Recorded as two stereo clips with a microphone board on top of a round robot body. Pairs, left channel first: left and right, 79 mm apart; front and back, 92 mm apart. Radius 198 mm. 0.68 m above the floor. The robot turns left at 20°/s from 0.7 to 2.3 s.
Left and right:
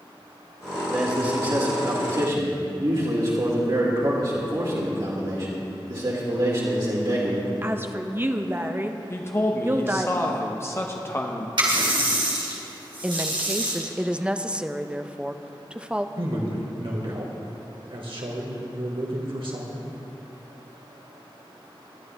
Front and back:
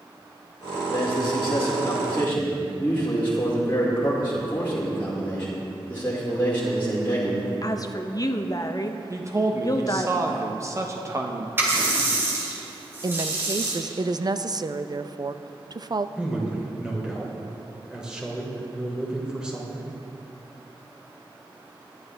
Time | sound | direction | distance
0.9 | a man speaking | 40° right | 2.5 m
7.6 | a woman speaking | 35° right | 1.0 m
9.1 | a man speaking | 135° left | 1.4 m
11.6 | a running tap | 115° right | 2.5 m
13.0 | a woman speaking | 165° right | 0.8 m
16.2 | a man speaking | 100° right | 3 m